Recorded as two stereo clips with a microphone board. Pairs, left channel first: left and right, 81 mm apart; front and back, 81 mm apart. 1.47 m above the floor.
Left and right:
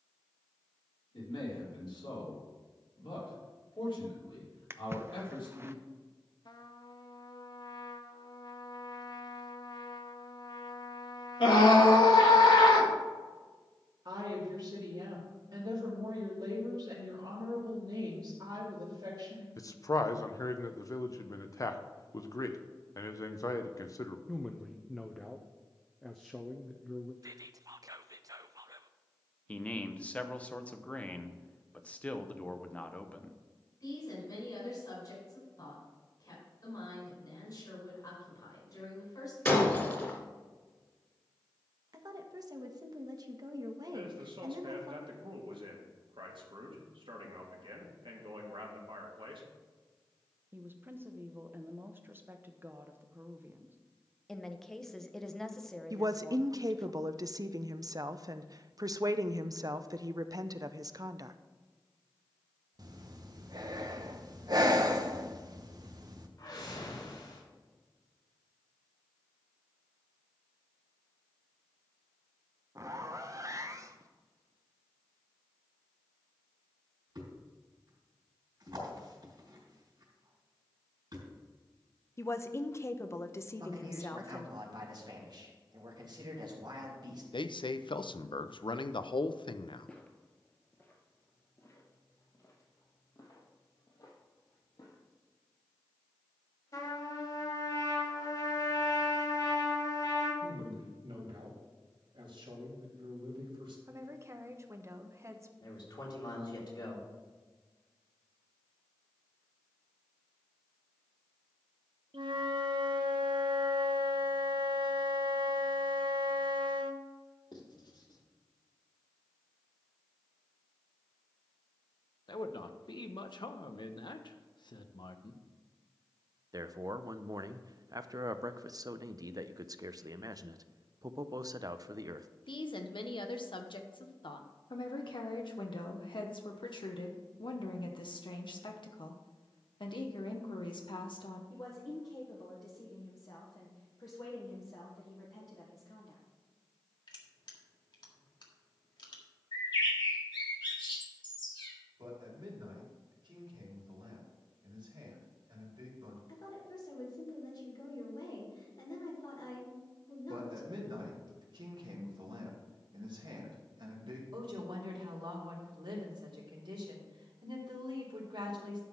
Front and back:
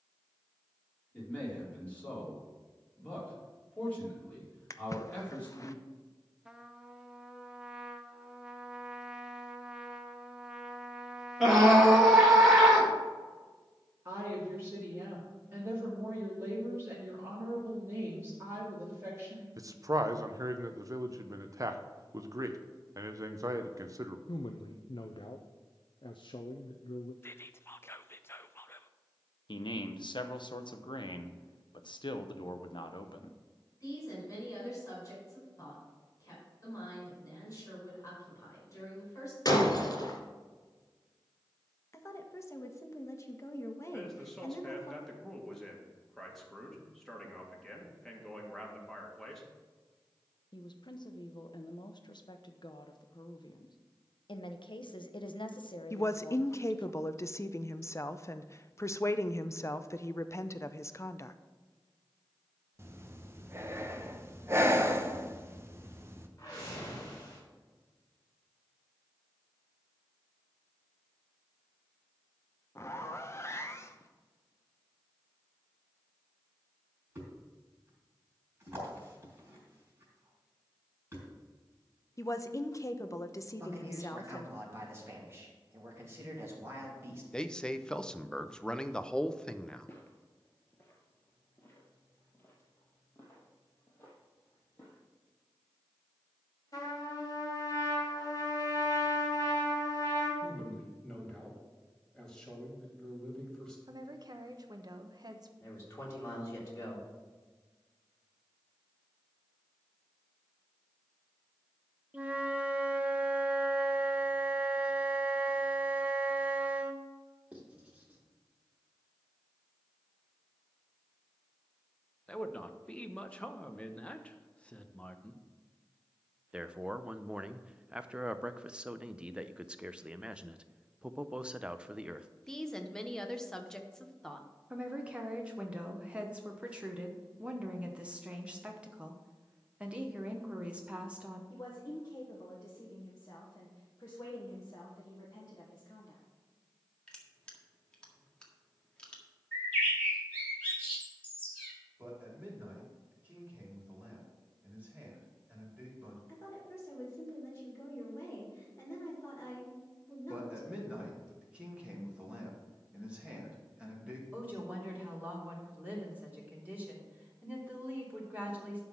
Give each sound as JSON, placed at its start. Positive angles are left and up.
{"t": 1.1, "sound": "a man speaking", "azimuth_deg": 70, "distance_m": 4.5}
{"t": 4.7, "sound": "a splash", "azimuth_deg": -40, "distance_m": 0.5}
{"t": 6.5, "sound": "a trumpet", "azimuth_deg": 100, "distance_m": 0.7}
{"t": 11.4, "sound": "a scream", "azimuth_deg": 95, "distance_m": 2.0}
{"t": 14.1, "sound": "a woman speaking", "azimuth_deg": -125, "distance_m": 2.5}
{"t": 19.6, "sound": "a man speaking", "azimuth_deg": 135, "distance_m": 0.6}
{"t": 24.3, "sound": "a man speaking", "azimuth_deg": 5, "distance_m": 0.6}
{"t": 27.2, "sound": "whispering", "azimuth_deg": -55, "distance_m": 0.5}
{"t": 29.5, "sound": "a man speaking", "azimuth_deg": 15, "distance_m": 0.8}
{"t": 33.8, "sound": "a woman speaking", "azimuth_deg": 50, "distance_m": 5.0}
{"t": 39.5, "sound": "breaking glass", "azimuth_deg": 30, "distance_m": 2.5}
{"t": 41.9, "sound": "a woman speaking", "azimuth_deg": -55, "distance_m": 1.3}
{"t": 43.9, "sound": "a man speaking", "azimuth_deg": -85, "distance_m": 2.0}
{"t": 50.5, "sound": "a woman speaking", "azimuth_deg": -25, "distance_m": 0.9}
{"t": 54.3, "sound": "a woman speaking", "azimuth_deg": 5, "distance_m": 0.9}
{"t": 55.9, "sound": "a woman speaking", "azimuth_deg": -50, "distance_m": 0.5}
{"t": 62.8, "sound": "breathing", "azimuth_deg": -125, "distance_m": 0.9}
{"t": 66.4, "sound": "a whoosh", "azimuth_deg": 55, "distance_m": 4.0}
{"t": 72.8, "sound": "a zipper", "azimuth_deg": -50, "distance_m": 0.7}
{"t": 77.2, "sound": "a thud", "azimuth_deg": -120, "distance_m": 4.0}
{"t": 82.2, "sound": "a woman speaking", "azimuth_deg": 40, "distance_m": 0.7}
{"t": 83.6, "sound": "a man speaking", "azimuth_deg": -120, "distance_m": 2.5}
{"t": 87.3, "sound": "a man speaking", "azimuth_deg": 80, "distance_m": 0.5}
{"t": 89.9, "sound": "footsteps", "azimuth_deg": 25, "distance_m": 1.6}
{"t": 96.7, "sound": "a trumpet", "azimuth_deg": 45, "distance_m": 3.5}
{"t": 100.4, "sound": "a man speaking", "azimuth_deg": -85, "distance_m": 3.5}
{"t": 103.9, "sound": "a woman speaking", "azimuth_deg": -145, "distance_m": 1.0}
{"t": 105.6, "sound": "a man speaking", "azimuth_deg": 60, "distance_m": 4.0}
{"t": 112.1, "sound": "a flute", "azimuth_deg": -105, "distance_m": 0.7}
{"t": 117.5, "sound": "writing", "azimuth_deg": 105, "distance_m": 2.0}
{"t": 122.3, "sound": "a man speaking", "azimuth_deg": 75, "distance_m": 0.8}
{"t": 126.5, "sound": "a man speaking", "azimuth_deg": -105, "distance_m": 0.5}
{"t": 132.5, "sound": "a woman speaking", "azimuth_deg": 85, "distance_m": 1.0}
{"t": 134.7, "sound": "a woman speaking", "azimuth_deg": 105, "distance_m": 0.9}
{"t": 141.5, "sound": "a woman speaking", "azimuth_deg": 50, "distance_m": 1.5}
{"t": 147.1, "sound": "crushing", "azimuth_deg": 75, "distance_m": 1.7}
{"t": 149.5, "sound": "a bird", "azimuth_deg": 70, "distance_m": 4.5}
{"t": 152.0, "sound": "a man speaking", "azimuth_deg": -110, "distance_m": 3.5}
{"t": 156.3, "sound": "a woman speaking", "azimuth_deg": 60, "distance_m": 4.5}
{"t": 160.3, "sound": "a man speaking", "azimuth_deg": -105, "distance_m": 2.0}
{"t": 164.3, "sound": "a woman speaking", "azimuth_deg": -110, "distance_m": 3.0}